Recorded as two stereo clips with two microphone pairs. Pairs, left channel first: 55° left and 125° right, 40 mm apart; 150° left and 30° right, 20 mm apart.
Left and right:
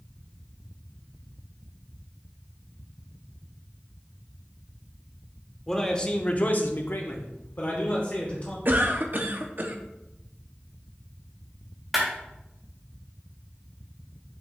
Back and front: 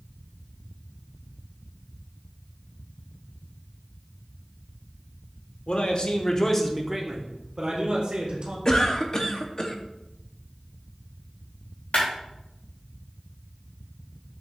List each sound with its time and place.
5.7 s a man speaking: 130° left, 1.3 m; by 8.6 s 5° left, 2 m
8.7 s a cough: 155° right, 0.7 m
11.9 s a clap: 150° left, 2.5 m